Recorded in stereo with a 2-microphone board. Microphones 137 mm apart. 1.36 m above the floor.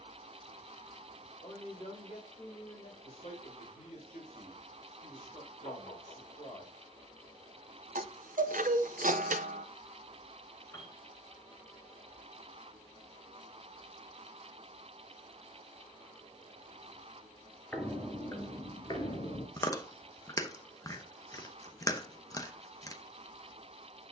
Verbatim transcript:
Only don't get feeling at the sight of the hideous gypsy. He was struck dumb with surprise.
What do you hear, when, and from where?
1.4 s a woman speaking: 55° left (ahead or behind), 6 m
3.0 s a man speaking: 65° left (ahead or behind), 4 m
5.7 s tapping: 35° left (ahead or behind), 6 m
8.0 s a chime: 80° right, 0.7 m
10.7 s a piano: 25° left (ahead or behind), 2.5 m
17.7 s footsteps: 10° left (ahead or behind), 1.4 m; by 19.5 s 40° left (ahead or behind), 1.7 m
19.6 s chewing: 25° left (ahead or behind), 0.9 m